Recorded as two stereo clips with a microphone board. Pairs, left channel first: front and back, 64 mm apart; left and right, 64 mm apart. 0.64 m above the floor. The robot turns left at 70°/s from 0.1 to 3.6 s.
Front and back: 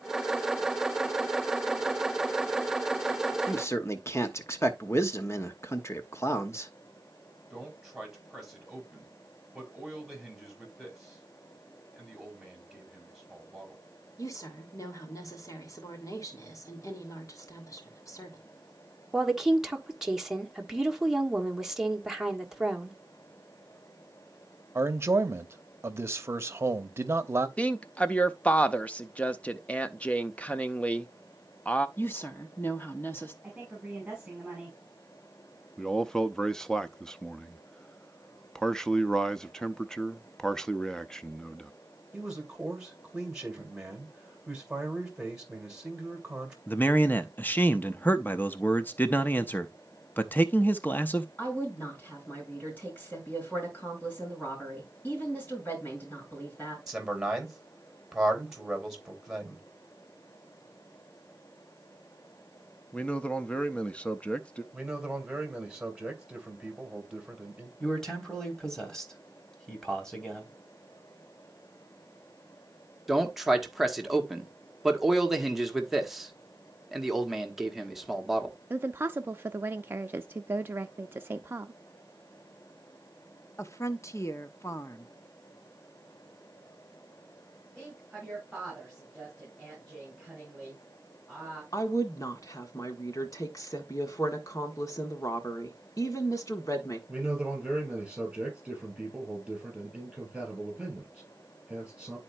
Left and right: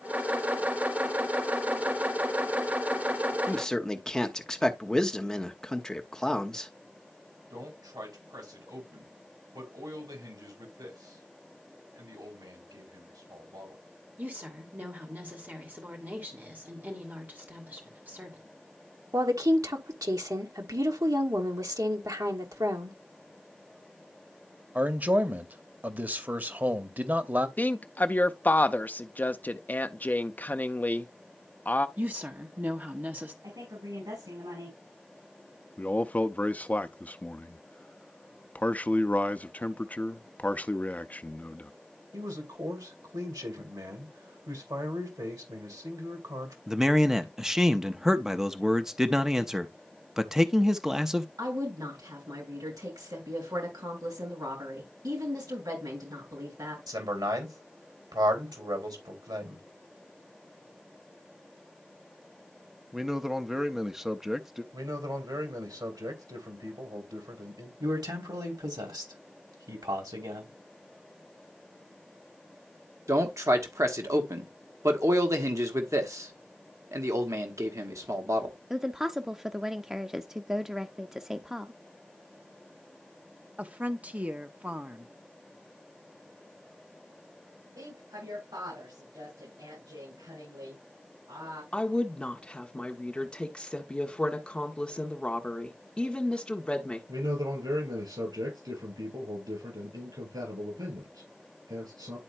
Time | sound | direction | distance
3.5 | a man speaking | 20° left | 1.0 m
7.5 | a man speaking | 95° right | 4.5 m
14.2 | a woman speaking | 30° right | 2.5 m
19.1 | a woman speaking | 100° right | 1.4 m
24.8 | a man speaking | 150° right | 0.9 m
27.6 | a woman speaking | 50° left | 0.6 m
32.0 | a woman speaking | 35° right | 1.4 m
33.4 | a woman speaking | 100° right | 5 m
35.8 | a man speaking | 65° left | 0.5 m
42.1 | a man speaking | 105° right | 2 m
46.7 | a man speaking | 15° right | 0.6 m
51.4 | a woman speaking | 65° right | 5 m
56.9 | a man speaking | 100° right | 3 m
62.9 | a man speaking | 15° right | 0.6 m
64.7 | a man speaking | 105° right | 2.5 m
67.8 | a man speaking | 85° right | 3 m
73.1 | a man speaking | 95° right | 1.4 m
78.7 | a woman speaking | 170° right | 0.6 m
83.6 | a woman speaking | 25° right | 0.8 m
87.8 | a woman speaking | 90° right | 7 m
91.7 | a woman speaking | 15° left | 1.6 m
97.1 | a man speaking | 105° right | 6.5 m